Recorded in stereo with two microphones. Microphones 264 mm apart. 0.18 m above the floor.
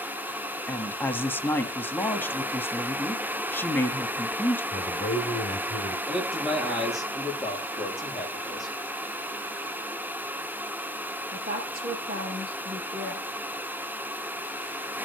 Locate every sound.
0.7 s a woman speaking: 10° left (ahead or behind), 1.0 m
4.7 s a man speaking: 40° left (ahead or behind), 2 m
6.1 s a man speaking: centre (ahead or behind), 4.5 m
11.3 s a woman speaking: 30° right (ahead or behind), 7 m